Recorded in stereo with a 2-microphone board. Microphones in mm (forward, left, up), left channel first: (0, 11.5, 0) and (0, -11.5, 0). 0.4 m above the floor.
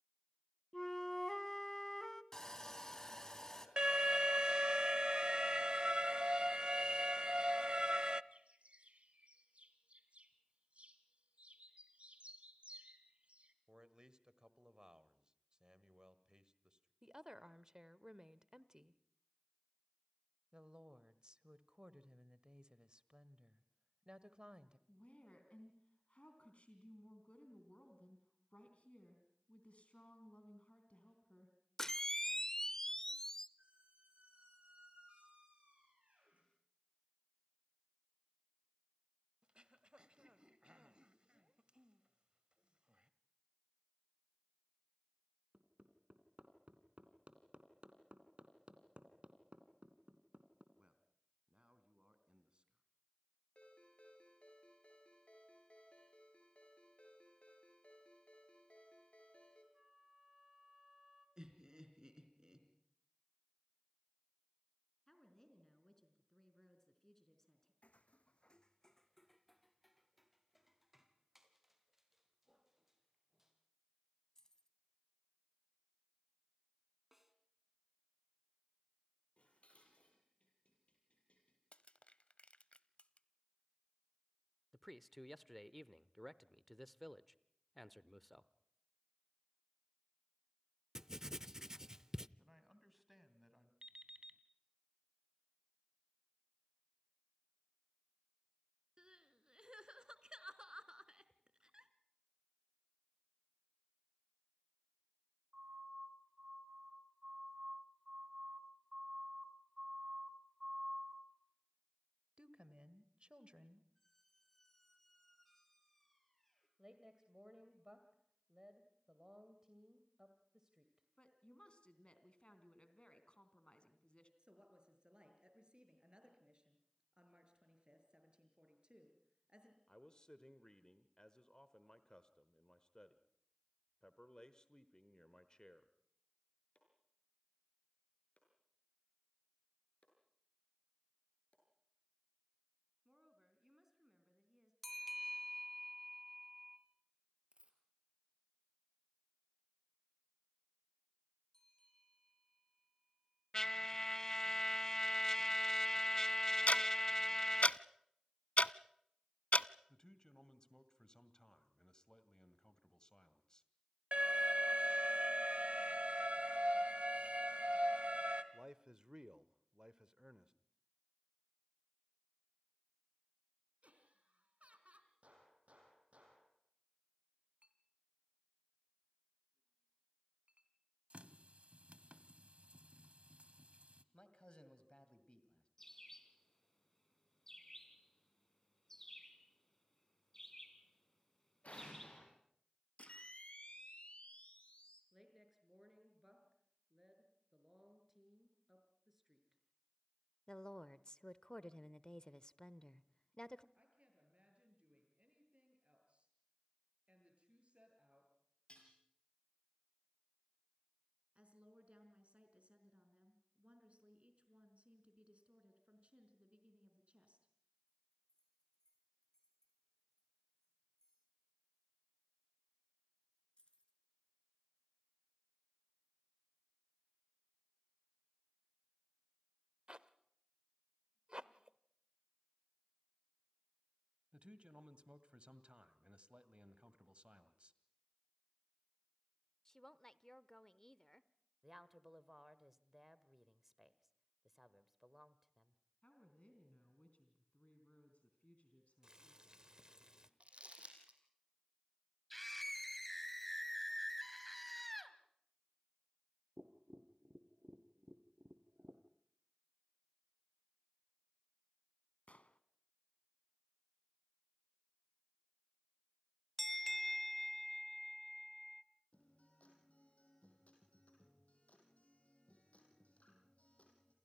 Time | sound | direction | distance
0.7 | a flute | 25° left (ahead or behind) | 0.9 m
2.3 | sawing | 20° left (ahead or behind) | 3 m
3.8 | an alarm | 40° right (ahead or behind) | 0.6 m
8.3 | a bird | 60° right (ahead or behind) | 1.9 m
13.7 | a man speaking | 35° right (ahead or behind) | 1.6 m
17.0 | a woman speaking | 30° right (ahead or behind) | 1.1 m
20.5 | a woman speaking | 45° right (ahead or behind) | 1.3 m
24.9 | a woman speaking | 60° left (ahead or behind) | 3.5 m
31.8 | a camera shutter | 20° left (ahead or behind) | 1.0 m
33.6 | a squeak | 65° right (ahead or behind) | 9 m
39.4 | throat clearing | 45° right (ahead or behind) | 1.0 m
45.5 | hammering | 65° right (ahead or behind) | 2.5 m
50.7 | a man speaking | 50° right (ahead or behind) | 3 m
53.5 | a ringtone | 55° left (ahead or behind) | 6 m
59.7 | a flute | 15° right (ahead or behind) | 4 m
61.4 | laughter | 35° right (ahead or behind) | 4.5 m
65.1 | a woman speaking | 20° left (ahead or behind) | 4.5 m
67.8 | footsteps | 65° left (ahead or behind) | 1.2 m
74.3 | keys jangling | 25° left (ahead or behind) | 2.5 m
77.1 | a snare drum | 5° right (ahead or behind) | 2.5 m
79.4 | dishes clattering | 70° left (ahead or behind) | 6.5 m
81.7 | crushing | 70° left (ahead or behind) | 0.8 m
84.7 | a man speaking | centre (ahead or behind) | 0.8 m
91.0 | writing | 25° right (ahead or behind) | 0.5 m
92.4 | a man speaking | centre (ahead or behind) | 3 m
93.8 | an alarm clock | 45° right (ahead or behind) | 1.5 m
99.0 | crying | 45° right (ahead or behind) | 1.3 m
105.5 | a siren | 45° right (ahead or behind) | 8 m
112.4 | a woman speaking | 50° right (ahead or behind) | 1.9 m
114.0 | a squeak | 15° left (ahead or behind) | 4.5 m
116.8 | a woman speaking | 20° right (ahead or behind) | 2.5 m
121.2 | a woman speaking | 55° left (ahead or behind) | 3 m
124.4 | a woman speaking | 50° right (ahead or behind) | 6 m
129.9 | a man speaking | 35° left (ahead or behind) | 1.2 m
136.8 | chopping | 70° left (ahead or behind) | 8 m
143.1 | a woman speaking | 10° right (ahead or behind) | 4 m
144.8 | a bell | 5° left (ahead or behind) | 3 m
147.5 | a dropped coin | 50° right (ahead or behind) | 3 m
151.5 | a bell | 25° left (ahead or behind) | 6.5 m
153.5 | a trumpet | 30° left (ahead or behind) | 0.5 m
156.7 | ticking | 75° left (ahead or behind) | 0.5 m
159.9 | a man speaking | 35° left (ahead or behind) | 2 m
164.1 | an alarm | 65° right (ahead or behind) | 1.9 m
168.5 | a man speaking | 35° right (ahead or behind) | 0.9 m
173.8 | laughter | 75° right (ahead or behind) | 3.5 m
175.2 | a gunshot | 80° right | 6.5 m
177.6 | a clink | 70° right (ahead or behind) | 2.5 m
181.1 | a running tap | 70° right (ahead or behind) | 1.4 m
184.1 | a man speaking | 50° left (ahead or behind) | 2.5 m
185.8 | a bird | 15° left (ahead or behind) | 3.5 m
191.6 | an explosion | 85° left | 9.5 m
193.0 | a camera shutter | 60° left (ahead or behind) | 4 m
195.1 | a woman speaking | 15° right (ahead or behind) | 6 m
200.5 | a woman speaking | 35° left (ahead or behind) | 0.9 m
203.8 | a woman speaking | 55° right (ahead or behind) | 9.5 m
208.7 | dishes clattering | 60° left (ahead or behind) | 6.5 m
211.3 | a woman speaking | 60° right (ahead or behind) | 5 m
217.9 | a bell | 30° left (ahead or behind) | 8.5 m
223.6 | keys jangling | 60° left (ahead or behind) | 3.5 m
229.9 | a zipper | 45° right (ahead or behind) | 0.7 m
234.3 | a man speaking | 60° right (ahead or behind) | 2.0 m
239.7 | a woman speaking | 25° left (ahead or behind) | 0.8 m
241.6 | a woman speaking | 15° right (ahead or behind) | 1.4 m
246.0 | a woman speaking | 75° left (ahead or behind) | 4 m
249.0 | boiling | 30° right (ahead or behind) | 1.6 m
250.4 | crumpling | 55° right (ahead or behind) | 3.5 m
252.3 | a scream | 10° left (ahead or behind) | 2 m
256.6 | tapping | 55° right (ahead or behind) | 2 m
262.3 | an explosion | 85° left | 1.0 m
266.6 | a bell | 10° left (ahead or behind) | 0.7 m
269.1 | a guitar | 80° left | 5.5 m